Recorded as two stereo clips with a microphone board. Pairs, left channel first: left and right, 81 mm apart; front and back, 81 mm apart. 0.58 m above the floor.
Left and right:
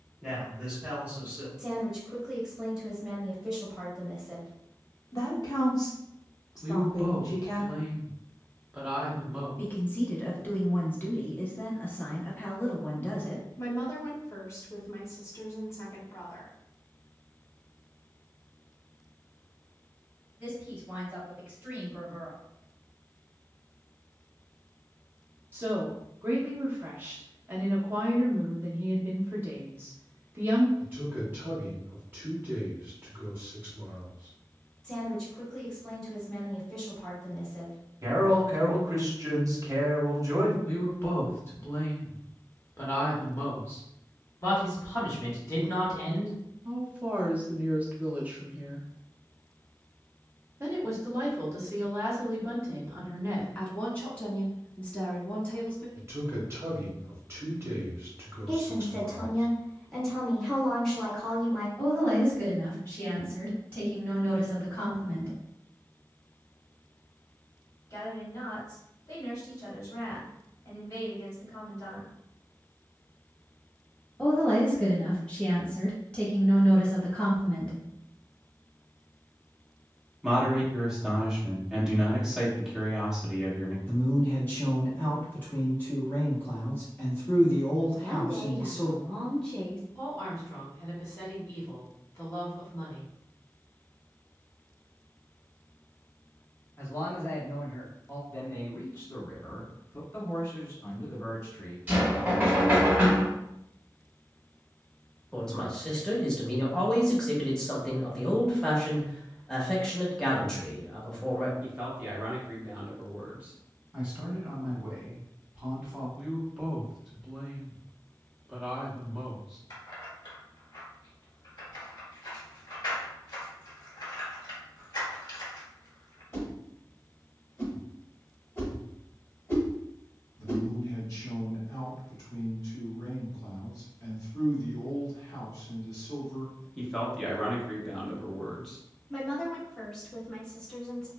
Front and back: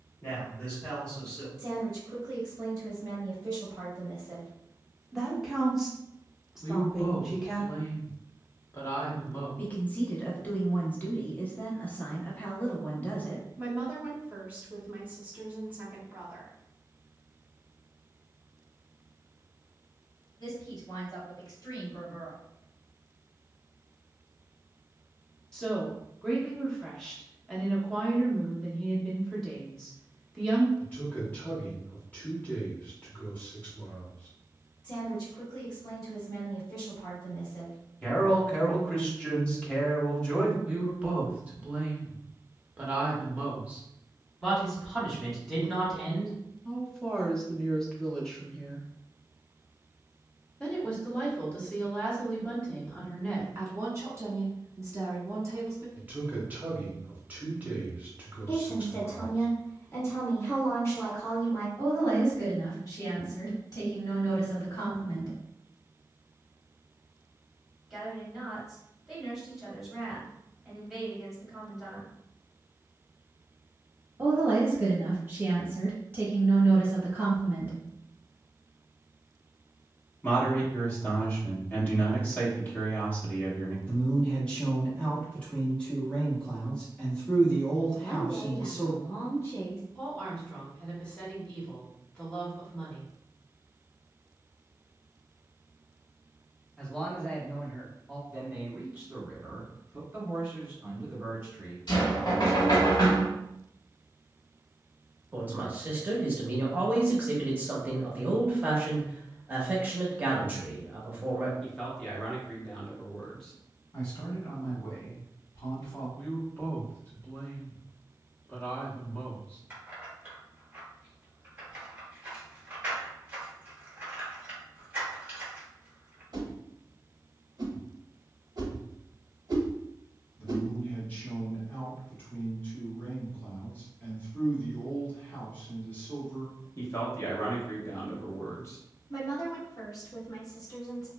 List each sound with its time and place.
0.2 s a man speaking: 5° right, 1.2 m; by 1.5 s 75° right, 1.3 m
1.6 s a woman speaking: 170° right, 0.8 m
5.1 s a woman speaking: 95° left, 0.9 m
6.6 s a woman speaking: 10° right, 0.7 m
9.6 s a woman speaking: 50° left, 0.6 m
13.6 s a woman speaking: 125° left, 0.8 m
20.4 s a woman speaking: 20° right, 1.5 m
25.5 s a woman speaking: 75° right, 0.6 m
30.8 s a man speaking: 50° right, 0.8 m
34.8 s a woman speaking: 10° left, 1.2 m
38.0 s a man speaking: 65° right, 0.8 m
40.6 s a woman speaking: 125° left, 0.7 m
44.4 s a man speaking: 90° left, 1.4 m
46.6 s a woman speaking: 70° right, 0.6 m
50.6 s a woman speaking: 65° right, 1.0 m
53.5 s a woman speaking: 150° left, 1.0 m
56.0 s a man speaking: 125° right, 0.8 m
58.5 s a woman speaking: 15° left, 1.1 m
61.8 s a woman speaking: 35° left, 1.6 m
67.9 s a woman speaking: 95° left, 1.2 m
74.2 s a woman speaking: 155° left, 1.0 m
80.2 s a man speaking: 15° right, 0.9 m
83.8 s a man speaking: 60° left, 0.9 m
87.9 s a woman speaking: 20° left, 1.0 m
90.0 s a woman speaking: 65° left, 1.2 m
96.8 s a man speaking: 75° left, 0.9 m
98.3 s a man speaking: 125° left, 1.5 m
101.9 s knocking: 20° right, 1.1 m
105.3 s a man speaking: 160° left, 0.8 m
111.6 s a man speaking: 70° right, 0.8 m
113.9 s a man speaking: 20° right, 1.6 m
116.2 s a woman speaking: 20° right, 0.7 m
119.7 s keys jangling: 115° left, 0.9 m
126.3 s a whoosh: 150° left, 0.6 m
130.4 s a man speaking: 60° left, 1.4 m
136.8 s a man speaking: 10° left, 0.8 m
139.1 s a woman speaking: 10° left, 0.8 m